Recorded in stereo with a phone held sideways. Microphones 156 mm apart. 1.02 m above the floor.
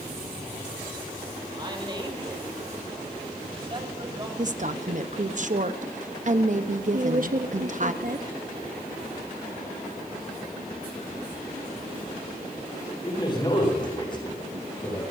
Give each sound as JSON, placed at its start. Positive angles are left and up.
{"t": 1.6, "sound": "a man speaking", "side_deg": -30, "distance_m": 3.5}
{"t": 4.4, "sound": "a woman speaking", "side_deg": -55, "distance_m": 1.0}
{"t": 6.9, "sound": "a woman speaking", "side_deg": -60, "distance_m": 1.4}
{"t": 13.0, "sound": "a man speaking", "side_deg": 30, "distance_m": 8.5}